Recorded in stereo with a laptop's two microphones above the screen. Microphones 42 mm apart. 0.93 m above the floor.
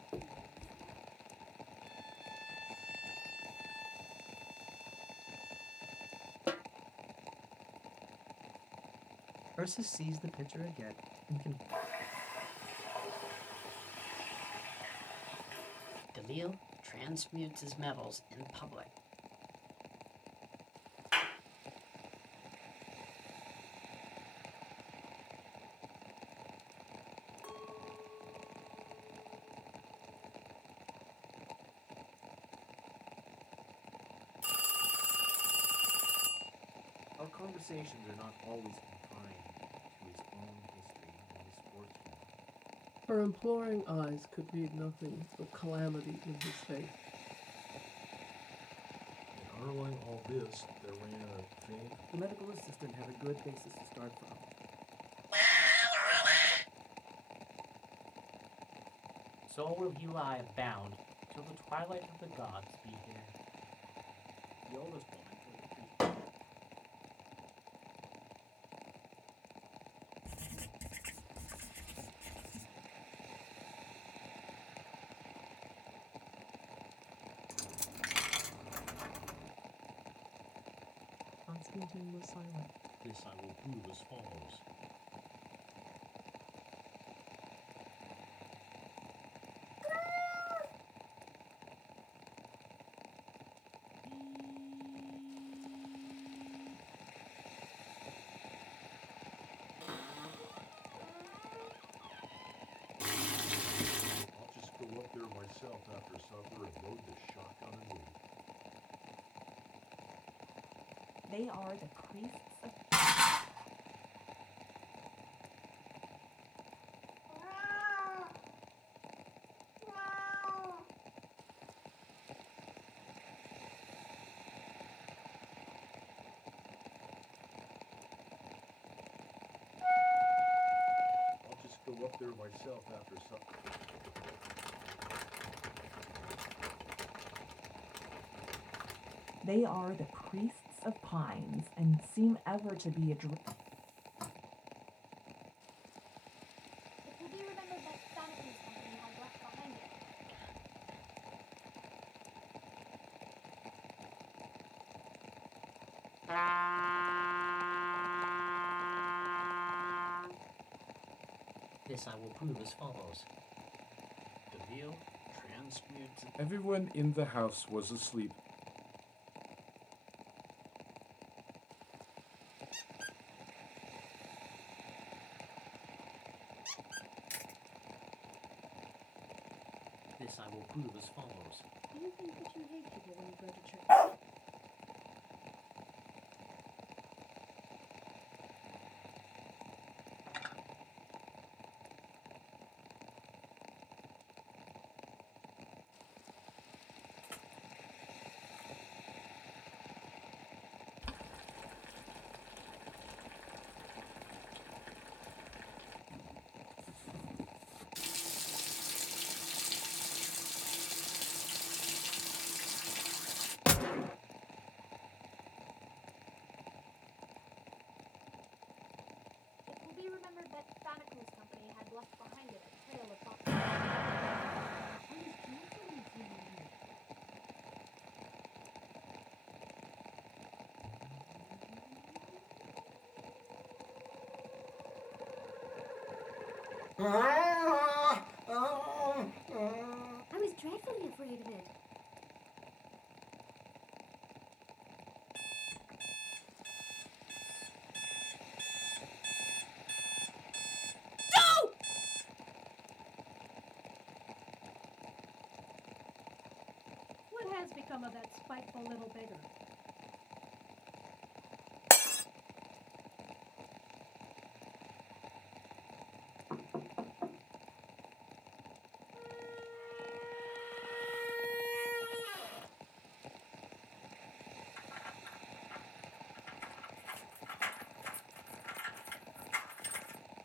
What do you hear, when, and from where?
0.1 s a finger snap: 35° right (ahead or behind), 0.7 m
1.8 s a violin: 15° right (ahead or behind), 0.9 m
6.5 s a snare drum: 40° right (ahead or behind), 0.5 m
9.6 s a man speaking: 20° right (ahead or behind), 0.6 m
11.7 s a running tap: 50° left (ahead or behind), 0.7 m
16.1 s a man speaking: 20° left (ahead or behind), 1.3 m
21.1 s a clap: 20° right (ahead or behind), 0.9 m
27.4 s a clink: 40° right (ahead or behind), 1.1 m
34.4 s a phone ringing: 35° right (ahead or behind), 0.8 m
37.2 s a man speaking: 25° right (ahead or behind), 1.1 m
43.1 s a woman speaking: 15° left (ahead or behind), 0.7 m
46.4 s a finger snap: 10° left (ahead or behind), 1.0 m
49.4 s a man speaking: 20° left (ahead or behind), 1.2 m
52.1 s a man speaking: 60° right (ahead or behind), 0.5 m
55.3 s a shout: 55° right (ahead or behind), 0.7 m
59.5 s a man speaking: 35° left (ahead or behind), 1.1 m
64.7 s a man speaking: 15° right (ahead or behind), 0.8 m
66.0 s hammering: centre (ahead or behind), 0.9 m
70.2 s writing: 60° right (ahead or behind), 0.9 m
77.5 s a dropped coin: 15° right (ahead or behind), 0.6 m
81.5 s a woman speaking: 10° right (ahead or behind), 0.5 m
83.0 s a man speaking: 20° left (ahead or behind), 1.4 m
89.8 s a cat meowing: 25° right (ahead or behind), 0.8 m
94.0 s a phone buzzing: 30° left (ahead or behind), 1.0 m
99.8 s a cupboard door: 50° right (ahead or behind), 0.7 m
103.0 s boiling: 30° right (ahead or behind), 0.6 m
104.3 s a man speaking: 30° left (ahead or behind), 1.3 m
111.3 s a woman speaking: 25° left (ahead or behind), 0.5 m
112.9 s dishes clattering: 15° right (ahead or behind), 0.6 m
117.3 s a cat meowing: 25° left (ahead or behind), 0.9 m
129.8 s a flute: 5° left (ahead or behind), 0.6 m
131.4 s a man speaking: 35° left (ahead or behind), 1.1 m
133.5 s crumpling: 5° left (ahead or behind), 1.2 m
139.4 s a woman speaking: 40° right (ahead or behind), 0.6 m
143.4 s dripping: 10° left (ahead or behind), 1.2 m
147.1 s a woman speaking: 40° right (ahead or behind), 1.3 m
150.0 s whispering: 55° right (ahead or behind), 1.0 m
156.3 s a trumpet: 20° left (ahead or behind), 0.6 m
161.9 s a man speaking: 25° left (ahead or behind), 1.2 m
164.5 s a man speaking: 35° left (ahead or behind), 1.1 m
166.4 s a man speaking: 50° left (ahead or behind), 0.5 m
172.7 s a squeak: 40° right (ahead or behind), 1.2 m
177.3 s chewing: 50° left (ahead or behind), 1.0 m
180.2 s a man speaking: 50° right (ahead or behind), 0.6 m
181.9 s a woman speaking: 25° left (ahead or behind), 1.4 m
183.9 s a dog barking: 50° left (ahead or behind), 0.9 m
190.3 s cutlery clinking: 35° left (ahead or behind), 1.2 m
197.2 s crushing: 45° right (ahead or behind), 1.0 m
201.0 s boiling: 65° right (ahead or behind), 1.0 m
206.1 s footsteps: 25° left (ahead or behind), 1.2 m; by 207.8 s centre (ahead or behind), 0.9 m
207.9 s a running tap: centre (ahead or behind), 0.5 m
213.7 s a gunshot: 30° left (ahead or behind), 0.7 m
219.7 s a woman speaking: 65° right (ahead or behind), 0.8 m
223.4 s an explosion: 40° right (ahead or behind), 1.1 m
225.1 s a woman speaking: 45° right (ahead or behind), 1.4 m
230.8 s a whoosh: 35° right (ahead or behind), 1.2 m
237.0 s crying: 20° left (ahead or behind), 0.7 m
240.3 s a woman speaking: 55° left (ahead or behind), 0.7 m
245.3 s an alarm clock: 25° left (ahead or behind), 0.8 m
251.3 s a shout: 5° left (ahead or behind), 0.7 m
257.3 s a woman speaking: 30° right (ahead or behind), 0.9 m
261.9 s breaking glass: 75° left (ahead or behind), 0.6 m
266.5 s knocking: 75° right (ahead or behind), 0.5 m
269.1 s a squeak: 55° left (ahead or behind), 0.9 m
274.8 s keys jangling: 65° left (ahead or behind), 0.7 m